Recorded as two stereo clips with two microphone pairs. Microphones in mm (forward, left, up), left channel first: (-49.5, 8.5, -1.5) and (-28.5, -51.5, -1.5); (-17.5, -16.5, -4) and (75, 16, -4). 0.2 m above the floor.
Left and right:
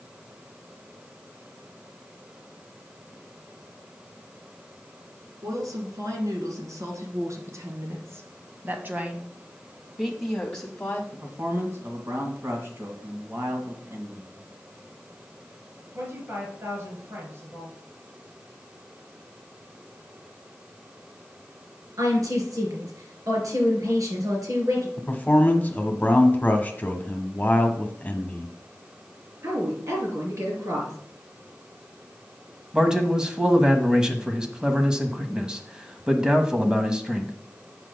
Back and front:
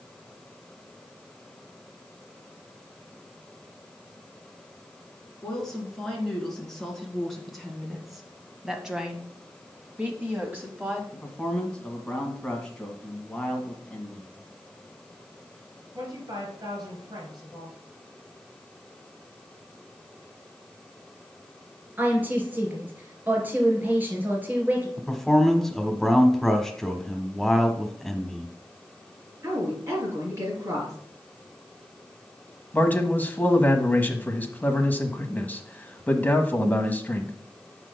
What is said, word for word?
Boil some fine noodles in salted water for ten minutes. Let drain. Beat the yolks of five. The performance of a brown thrush drove him wild with envy. Twenty-five thousand francs of all. I am too stupid, or too impatient, or too wicked. The performance of a brown thrush drove him wild with envy. How are we ever going to get across? Martin was full of admiration for his cleverness and quickness, but doubtful about his strength.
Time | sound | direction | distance
5.4 | a woman speaking | 75° right | 2.5 m
11.1 | a man speaking | 80° right | 1.9 m
15.9 | a woman speaking | 25° right | 4 m
22.0 | a woman speaking | 50° right | 3 m
25.0 | a man speaking | 115° left | 1.2 m
29.4 | a woman speaking | 40° right | 3.5 m
32.7 | a man speaking | 120° right | 1.0 m